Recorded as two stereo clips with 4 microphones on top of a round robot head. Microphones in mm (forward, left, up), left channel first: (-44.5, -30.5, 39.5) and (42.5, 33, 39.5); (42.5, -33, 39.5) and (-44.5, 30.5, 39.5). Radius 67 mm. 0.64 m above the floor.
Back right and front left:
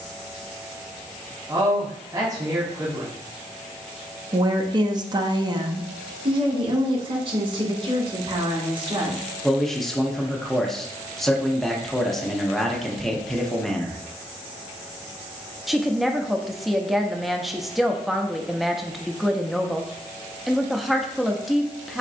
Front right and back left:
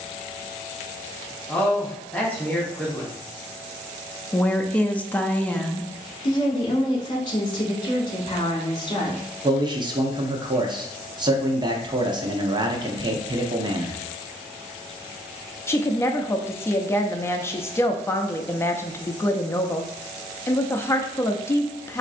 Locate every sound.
1.5 s a man speaking: 30° left, 1.2 m
4.3 s a woman speaking: 35° left, 0.6 m
6.2 s a woman speaking: 5° left, 1.8 m
9.4 s a man speaking: 130° left, 0.9 m
15.7 s a woman speaking: 50° right, 0.5 m